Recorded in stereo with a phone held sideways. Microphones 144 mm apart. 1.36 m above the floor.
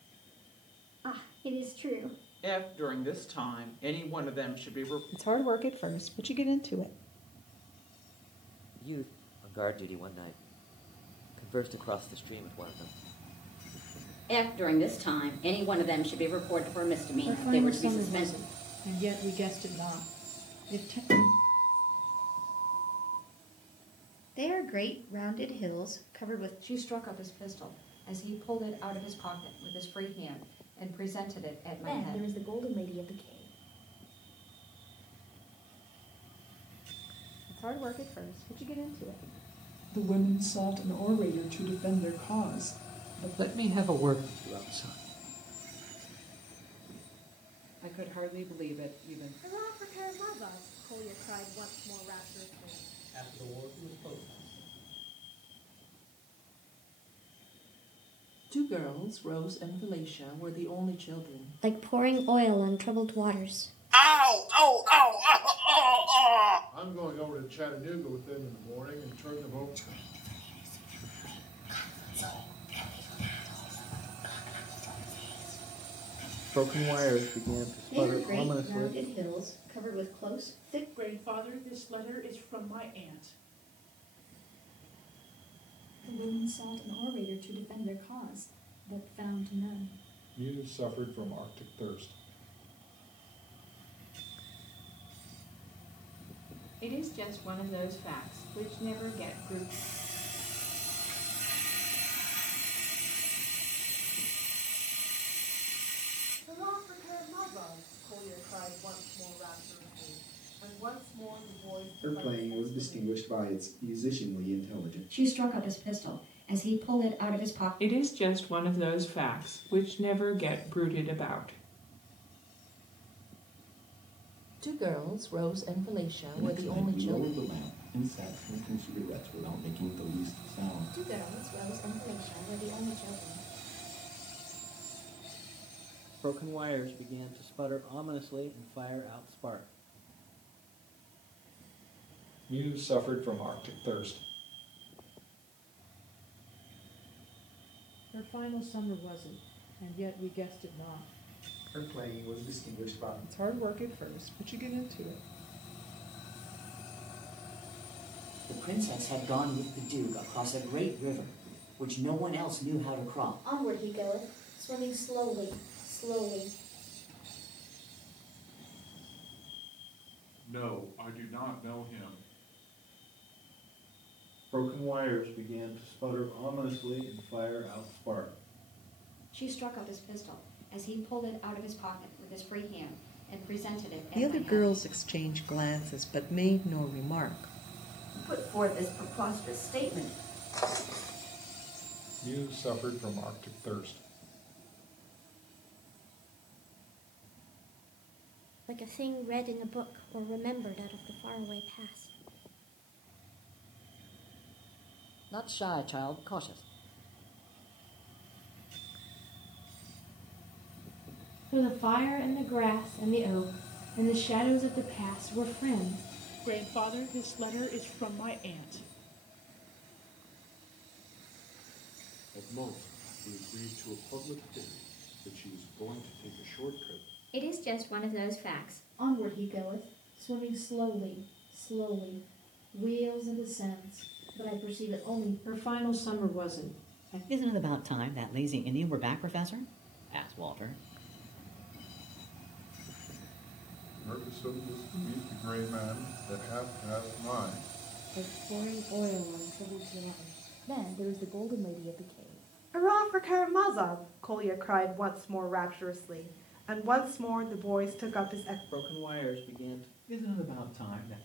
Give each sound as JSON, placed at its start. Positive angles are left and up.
{"t": 1.0, "sound": "a woman speaking", "side_deg": -35, "distance_m": 1.1}
{"t": 2.4, "sound": "a woman speaking", "side_deg": 30, "distance_m": 1.4}
{"t": 5.1, "sound": "a woman speaking", "side_deg": 45, "distance_m": 0.6}
{"t": 8.8, "sound": "a man speaking", "side_deg": 35, "distance_m": 0.6}
{"t": 14.3, "sound": "a woman speaking", "side_deg": 45, "distance_m": 2.0}
{"t": 17.3, "sound": "a woman speaking", "side_deg": -75, "distance_m": 1.3}
{"t": 21.1, "sound": "a guitar", "side_deg": -55, "distance_m": 4.0}
{"t": 24.4, "sound": "a woman speaking", "side_deg": 70, "distance_m": 1.1}
{"t": 26.6, "sound": "a woman speaking", "side_deg": 25, "distance_m": 1.8}
{"t": 31.8, "sound": "a woman speaking", "side_deg": 5, "distance_m": 1.4}
{"t": 37.5, "sound": "a woman speaking", "side_deg": 15, "distance_m": 0.8}
{"t": 39.9, "sound": "a woman speaking", "side_deg": 60, "distance_m": 1.9}
{"t": 43.4, "sound": "a man speaking", "side_deg": -30, "distance_m": 1.0}
{"t": 47.8, "sound": "a woman speaking", "side_deg": -75, "distance_m": 1.0}
{"t": 49.4, "sound": "a woman speaking", "side_deg": -80, "distance_m": 1.3}
{"t": 53.1, "sound": "a man speaking", "side_deg": -20, "distance_m": 5.0}
{"t": 58.5, "sound": "a woman speaking", "side_deg": 45, "distance_m": 1.8}
{"t": 61.6, "sound": "a woman speaking", "side_deg": -60, "distance_m": 0.8}
{"t": 63.9, "sound": "a shout", "side_deg": -10, "distance_m": 0.6}
{"t": 66.7, "sound": "a man speaking", "side_deg": -5, "distance_m": 2.5}
{"t": 69.8, "sound": "whispering", "side_deg": 55, "distance_m": 1.8}
{"t": 76.5, "sound": "a man speaking", "side_deg": -20, "distance_m": 0.6}
{"t": 77.9, "sound": "a woman speaking", "side_deg": -60, "distance_m": 3.0}
{"t": 81.0, "sound": "a woman speaking", "side_deg": -45, "distance_m": 3.0}
{"t": 86.0, "sound": "a woman speaking", "side_deg": -75, "distance_m": 2.0}
{"t": 90.4, "sound": "a man speaking", "side_deg": -60, "distance_m": 1.7}
{"t": 96.8, "sound": "a woman speaking", "side_deg": 35, "distance_m": 1.8}
{"t": 99.7, "sound": "an alarm clock", "side_deg": -50, "distance_m": 3.5}
{"t": 106.5, "sound": "a woman speaking", "side_deg": -40, "distance_m": 3.5}
{"t": 112.0, "sound": "a man speaking", "side_deg": -55, "distance_m": 3.5}
{"t": 115.1, "sound": "a woman speaking", "side_deg": -80, "distance_m": 3.0}
{"t": 117.8, "sound": "a woman speaking", "side_deg": 45, "distance_m": 1.6}
{"t": 124.6, "sound": "a woman speaking", "side_deg": -30, "distance_m": 1.2}
{"t": 126.3, "sound": "a man speaking", "side_deg": -60, "distance_m": 2.0}
{"t": 130.9, "sound": "a woman speaking", "side_deg": -85, "distance_m": 1.6}
{"t": 136.2, "sound": "a man speaking", "side_deg": -40, "distance_m": 0.8}
{"t": 142.5, "sound": "a man speaking", "side_deg": -45, "distance_m": 2.5}
{"t": 148.1, "sound": "a woman speaking", "side_deg": 75, "distance_m": 0.9}
{"t": 151.7, "sound": "a man speaking", "side_deg": -15, "distance_m": 4.5}
{"t": 153.2, "sound": "a woman speaking", "side_deg": -70, "distance_m": 1.0}
{"t": 158.5, "sound": "a man speaking", "side_deg": -35, "distance_m": 3.0}
{"t": 163.4, "sound": "a woman speaking", "side_deg": -30, "distance_m": 4.5}
{"t": 165.5, "sound": "a thud", "side_deg": -35, "distance_m": 0.7}
{"t": 170.4, "sound": "a man speaking", "side_deg": 70, "distance_m": 2.0}
{"t": 174.5, "sound": "a man speaking", "side_deg": -40, "distance_m": 3.0}
{"t": 179.3, "sound": "a woman speaking", "side_deg": 55, "distance_m": 2.0}
{"t": 184.2, "sound": "a woman speaking", "side_deg": 70, "distance_m": 0.8}
{"t": 188.1, "sound": "a woman speaking", "side_deg": 15, "distance_m": 3.0}
{"t": 190.5, "sound": "a drawer", "side_deg": 25, "distance_m": 0.6}
{"t": 192.2, "sound": "a man speaking", "side_deg": 10, "distance_m": 1.6}
{"t": 198.7, "sound": "a woman speaking", "side_deg": -85, "distance_m": 0.7}
{"t": 205.3, "sound": "a man speaking", "side_deg": 30, "distance_m": 0.7}
{"t": 211.5, "sound": "a woman speaking", "side_deg": 55, "distance_m": 1.4}
{"t": 216.4, "sound": "a woman speaking", "side_deg": 55, "distance_m": 0.7}
{"t": 222.3, "sound": "a man speaking", "side_deg": 85, "distance_m": 2.0}
{"t": 227.3, "sound": "a woman speaking", "side_deg": 80, "distance_m": 1.5}
{"t": 229.0, "sound": "a woman speaking", "side_deg": -65, "distance_m": 2.0}
{"t": 235.4, "sound": "a woman speaking", "side_deg": 45, "distance_m": 2.0}
{"t": 237.3, "sound": "a man speaking", "side_deg": -55, "distance_m": 0.7}
{"t": 244.0, "sound": "a man speaking", "side_deg": 15, "distance_m": 1.7}
{"t": 248.2, "sound": "a woman speaking", "side_deg": -70, "distance_m": 1.3}
{"t": 250.7, "sound": "a woman speaking", "side_deg": -25, "distance_m": 0.7}
{"t": 252.7, "sound": "a woman speaking", "side_deg": -5, "distance_m": 1.5}
{"t": 258.7, "sound": "a man speaking", "side_deg": 45, "distance_m": 1.5}
{"t": 260.1, "sound": "a man speaking", "side_deg": 75, "distance_m": 1.8}